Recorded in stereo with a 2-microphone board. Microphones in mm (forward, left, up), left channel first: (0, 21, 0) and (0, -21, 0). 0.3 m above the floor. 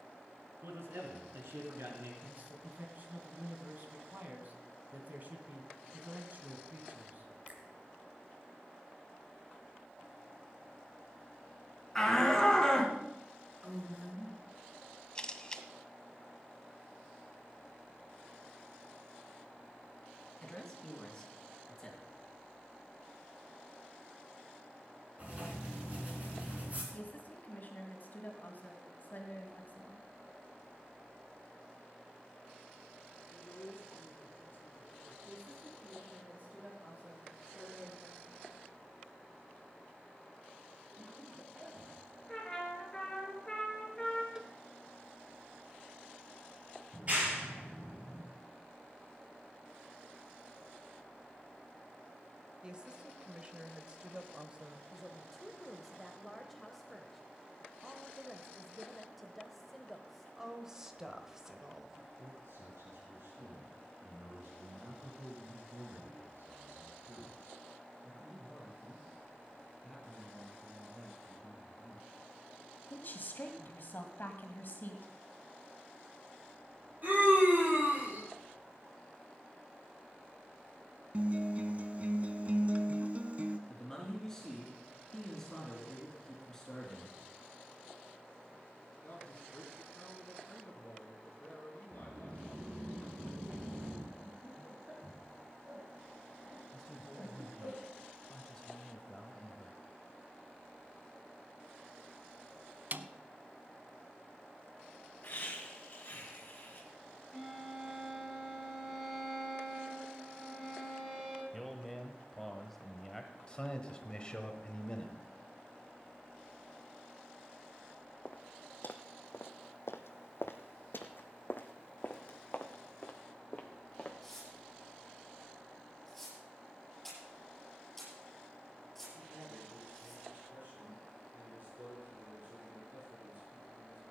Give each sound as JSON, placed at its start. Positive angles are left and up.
{"t": 0.6, "sound": "a man speaking", "side_deg": -70, "distance_m": 4.0}
{"t": 2.2, "sound": "a man speaking", "side_deg": -45, "distance_m": 2.5}
{"t": 7.5, "sound": "a finger snap", "side_deg": -40, "distance_m": 2.5}
{"t": 11.9, "sound": "a shout", "side_deg": 10, "distance_m": 3.0}
{"t": 13.6, "sound": "a woman speaking", "side_deg": -15, "distance_m": 4.0}
{"t": 15.2, "sound": "a camera shutter", "side_deg": 25, "distance_m": 0.8}
{"t": 20.4, "sound": "a woman speaking", "side_deg": 15, "distance_m": 3.0}
{"t": 25.2, "sound": "writing", "side_deg": -35, "distance_m": 4.0}
{"t": 26.9, "sound": "a woman speaking", "side_deg": 40, "distance_m": 2.5}
{"t": 33.3, "sound": "a woman speaking", "side_deg": 55, "distance_m": 2.5}
{"t": 35.2, "sound": "a woman speaking", "side_deg": -40, "distance_m": 9.0}
{"t": 41.0, "sound": "laughter", "side_deg": -35, "distance_m": 7.0}
{"t": 42.3, "sound": "a trumpet", "side_deg": 15, "distance_m": 3.5}
{"t": 44.4, "sound": "a cowbell", "side_deg": -15, "distance_m": 1.0}
{"t": 46.9, "sound": "a clap", "side_deg": -35, "distance_m": 5.5}
{"t": 52.6, "sound": "a woman speaking", "side_deg": -25, "distance_m": 1.0}
{"t": 54.9, "sound": "a woman speaking", "side_deg": 5, "distance_m": 1.0}
{"t": 60.4, "sound": "a woman speaking", "side_deg": -10, "distance_m": 1.3}
{"t": 62.2, "sound": "a man speaking", "side_deg": -70, "distance_m": 4.0}
{"t": 68.0, "sound": "a man speaking", "side_deg": 10, "distance_m": 8.0}
{"t": 72.9, "sound": "a woman speaking", "side_deg": 50, "distance_m": 2.0}
{"t": 77.0, "sound": "a scream", "side_deg": -40, "distance_m": 7.5}
{"t": 81.1, "sound": "a guitar", "side_deg": -30, "distance_m": 0.6}
{"t": 83.7, "sound": "a man speaking", "side_deg": 15, "distance_m": 3.5}
{"t": 89.0, "sound": "a man speaking", "side_deg": 25, "distance_m": 3.5}
{"t": 91.9, "sound": "a sliding door", "side_deg": -90, "distance_m": 2.0}
{"t": 94.2, "sound": "laughter", "side_deg": -60, "distance_m": 4.0}
{"t": 96.7, "sound": "a man speaking", "side_deg": 10, "distance_m": 1.3}
{"t": 102.9, "sound": "a snare drum", "side_deg": -50, "distance_m": 0.5}
{"t": 105.2, "sound": "laughter", "side_deg": 35, "distance_m": 2.0}
{"t": 107.3, "sound": "a violin", "side_deg": -5, "distance_m": 3.0}
{"t": 111.5, "sound": "a man speaking", "side_deg": 5, "distance_m": 1.2}
{"t": 113.5, "sound": "a man speaking", "side_deg": 25, "distance_m": 1.6}
{"t": 118.2, "sound": "footsteps", "side_deg": 45, "distance_m": 1.3}
{"t": 124.2, "sound": "tearing paper", "side_deg": 10, "distance_m": 8.5}
{"t": 129.1, "sound": "a man speaking", "side_deg": -45, "distance_m": 8.0}